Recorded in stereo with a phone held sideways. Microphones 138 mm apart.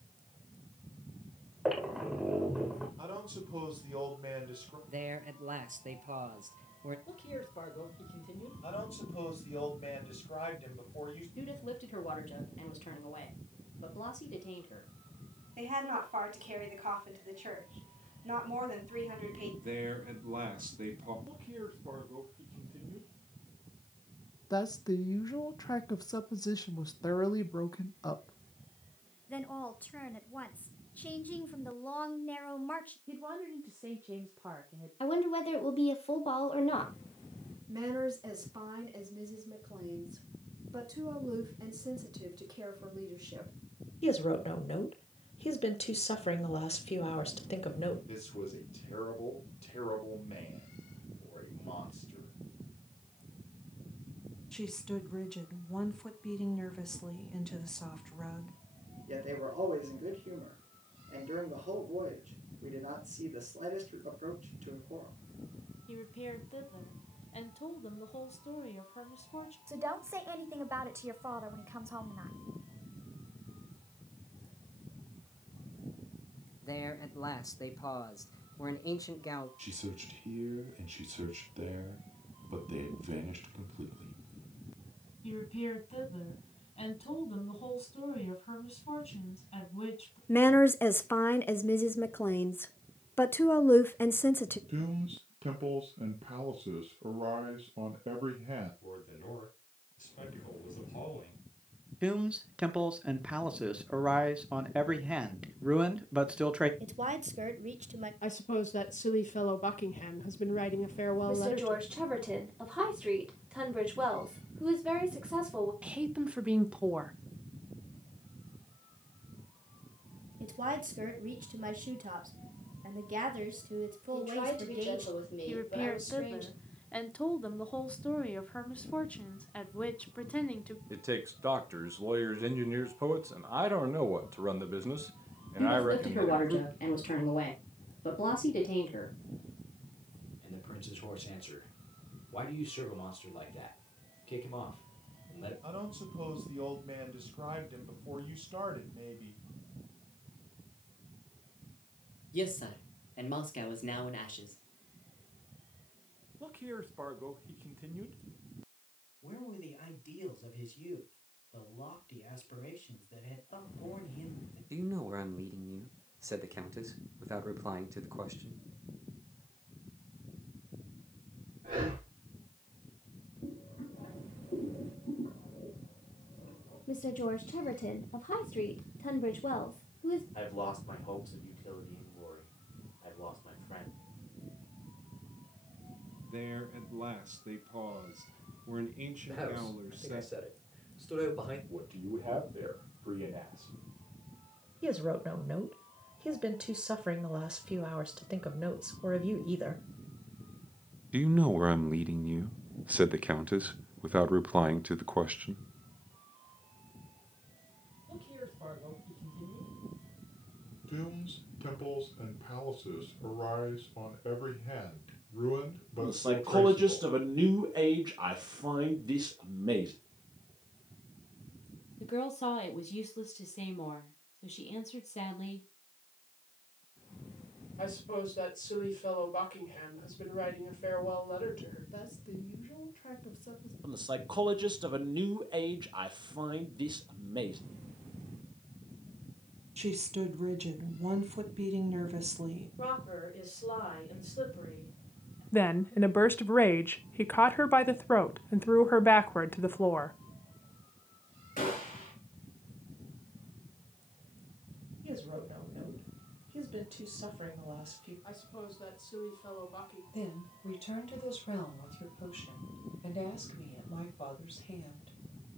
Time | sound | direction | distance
1.6 | a squeak | 5° right (ahead or behind) | 1.5 m
3.0 | a man speaking | 35° right (ahead or behind) | 3.5 m
4.9 | a man speaking | 70° right (ahead or behind) | 1.1 m
7.1 | a man speaking | 60° left (ahead or behind) | 1.6 m
8.6 | a man speaking | 55° left (ahead or behind) | 6.5 m
11.4 | a woman speaking | 60° left (ahead or behind) | 2.5 m
15.6 | a woman speaking | 75° right (ahead or behind) | 3.5 m
19.6 | a man speaking | 90° right | 2.5 m
21.2 | a man speaking | 40° right (ahead or behind) | 2.5 m
24.5 | a woman speaking | 30° left (ahead or behind) | 0.7 m
29.3 | a woman speaking | 10° left (ahead or behind) | 1.0 m
33.1 | a woman speaking | 15° right (ahead or behind) | 1.1 m
35.0 | a woman speaking | 45° left (ahead or behind) | 1.6 m
37.7 | a woman speaking | 30° right (ahead or behind) | 2.5 m
44.0 | a woman speaking | 50° left (ahead or behind) | 1.3 m
48.1 | a man speaking | 50° left (ahead or behind) | 3.5 m
54.5 | a woman speaking | 5° left (ahead or behind) | 1.5 m
59.1 | a man speaking | 70° right (ahead or behind) | 4 m
65.9 | a woman speaking | 50° left (ahead or behind) | 1.3 m
69.7 | a woman speaking | 20° right (ahead or behind) | 1.2 m
76.6 | a man speaking | 25° left (ahead or behind) | 0.7 m
79.6 | a man speaking | 60° right (ahead or behind) | 2.5 m
85.2 | a woman speaking | 50° left (ahead or behind) | 7 m
90.3 | a woman speaking | 15° left (ahead or behind) | 0.5 m
94.7 | a man speaking | 50° right (ahead or behind) | 1.2 m
98.8 | a man speaking | 80° left | 4.5 m
102.0 | a man speaking | 10° right (ahead or behind) | 1.0 m
106.8 | a woman speaking | 60° right (ahead or behind) | 0.8 m
108.2 | a woman speaking | 65° left (ahead or behind) | 0.7 m
111.3 | a woman speaking | 10° right (ahead or behind) | 3 m
115.8 | a woman speaking | 10° right (ahead or behind) | 0.9 m
120.4 | a woman speaking | 75° right (ahead or behind) | 2 m
124.1 | a woman speaking | 70° left (ahead or behind) | 4.5 m
125.5 | a woman speaking | 10° left (ahead or behind) | 0.9 m
130.9 | a man speaking | 20° right (ahead or behind) | 0.9 m
135.6 | a woman speaking | 85° left | 2 m
140.4 | a man speaking | 45° left (ahead or behind) | 3.5 m
145.6 | a man speaking | 40° right (ahead or behind) | 1.5 m
152.3 | a man speaking | 75° left (ahead or behind) | 1.9 m
156.4 | a man speaking | 15° right (ahead or behind) | 1.2 m
159.2 | a man speaking | 80° left | 3 m
164.7 | a man speaking | 20° right (ahead or behind) | 1.2 m
171.6 | breathing | 85° right | 3.5 m
173.4 | boiling | 70° left (ahead or behind) | 5 m
176.9 | a woman speaking | 70° left (ahead or behind) | 0.7 m
180.3 | a man speaking | 70° left (ahead or behind) | 4.5 m
186.3 | a man speaking | 65° right (ahead or behind) | 0.8 m
189.3 | a man speaking | centre (ahead or behind) | 4 m
191.7 | a man speaking | 55° right (ahead or behind) | 4.5 m
194.8 | a woman speaking | 10° right (ahead or behind) | 1.1 m
201.1 | a man speaking | 10° right (ahead or behind) | 0.5 m
208.1 | a man speaking | 40° right (ahead or behind) | 5 m
210.9 | a man speaking | 50° left (ahead or behind) | 4 m
216.0 | a man speaking | 30° right (ahead or behind) | 1.4 m
222.0 | a woman speaking | 55° left (ahead or behind) | 1.9 m
227.8 | a woman speaking | 85° left | 5 m
231.9 | a woman speaking | 70° left (ahead or behind) | 2.5 m
233.8 | a man speaking | 35° right (ahead or behind) | 1.0 m
239.8 | a woman speaking | 50° right (ahead or behind) | 1.5 m
242.8 | a woman speaking | 65° left (ahead or behind) | 5 m
245.5 | a woman speaking | 15° left (ahead or behind) | 0.5 m
251.6 | a gunshot | 85° left | 2.5 m
255.0 | a woman speaking | 65° right (ahead or behind) | 2.5 m
258.2 | a woman speaking | 35° left (ahead or behind) | 2.5 m
260.1 | a woman speaking | 50° left (ahead or behind) | 5.5 m